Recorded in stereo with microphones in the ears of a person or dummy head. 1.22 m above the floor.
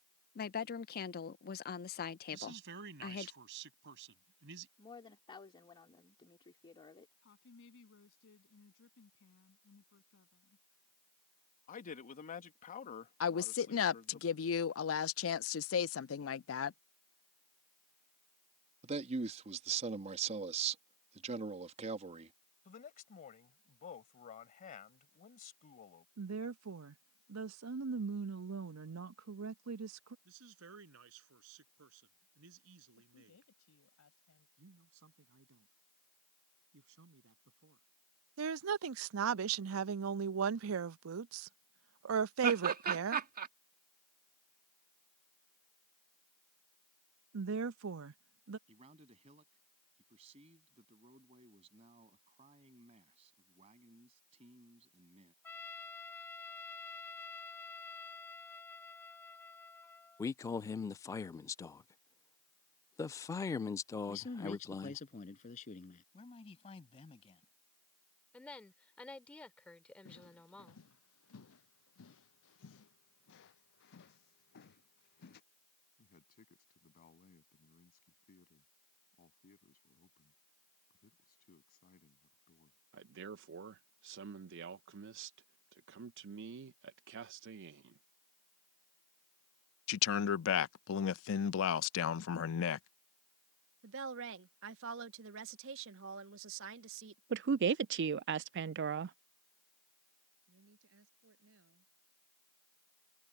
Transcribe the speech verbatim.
My bedroom candle was on the side table. This is very nice had... for a sick person. And is... More than a thousand went on the Dmitry Fyodorovich. Coffee may be roasted in a dripping pan in the brick oven. I did it with a magic powder. I was Honestly, sitting up to give you a last chance to say something like that. But that youth was the son of Marcellus, the general of cavalry. So the next morning, both were on hand when school opened. Therefore, the sun and the moon alone are not correctly described. This is very nice for a sick person and is easily made. Who gave it to you? Asked him. You know something I don't. You've shown me that before. There is nothing snobbish in having only one pair of boots, or a favorite pair. Therefore, the... He rounded a hillock. He perceived that the roadway was now a crying mass of wagons, teams, and men. We call him the fireman's dog. The fireman's dog, I replied. The place appointed for the shooting match. Where might he find them again? And then an idea occurred to M. Gillenormand. He had tickets to the ballet at the Mariinsky Theater. All theaters were open, but it was too exciting outdoors. I therefore summoned the alchemist to come to me at Castellane. She turned her back, pulling a thin blouse down from her neck. The bell rang. I followed to the recitation hall and was assigned a seat. But who gave it to you? Asked Pandora. No need to ask for it now.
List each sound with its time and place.
0.3 s a woman speaking: 50° left (ahead or behind)
2.3 s a man speaking: 65° right (ahead or behind)
4.8 s a woman speaking: 30° left (ahead or behind)
7.2 s a woman speaking: 65° left (ahead or behind)
11.7 s a man speaking: 45° left (ahead or behind)
13.2 s a woman speaking: 65° left (ahead or behind)
18.8 s a man speaking: 40° right (ahead or behind)
22.6 s a man speaking: 45° left (ahead or behind)
26.2 s a woman speaking: 85° right
30.2 s a man speaking: 80° right
33.0 s a woman speaking: 85° left
34.6 s a man speaking: 65° right (ahead or behind)
38.4 s a woman speaking: 80° right
42.4 s laughter: 45° right (ahead or behind)
47.3 s a woman speaking: 70° right (ahead or behind)
48.7 s a man speaking: 35° right (ahead or behind)
55.4 s a trumpet: 10° left (ahead or behind)
60.2 s a man speaking: 15° left (ahead or behind)
64.1 s a man speaking: 40° left (ahead or behind)
66.1 s a man speaking: 30° left (ahead or behind)
68.3 s a woman speaking: 5° left (ahead or behind)
70.0 s footsteps: 75° left (ahead or behind); by 75.4 s 60° left (ahead or behind)
76.0 s a man speaking: 50° left (ahead or behind)
82.9 s a man speaking: 60° right (ahead or behind)
89.9 s a man speaking: 70° left (ahead or behind)
93.8 s a woman speaking: 65° right (ahead or behind)
97.3 s a woman speaking: 55° right (ahead or behind)
100.5 s a woman speaking: 75° right (ahead or behind)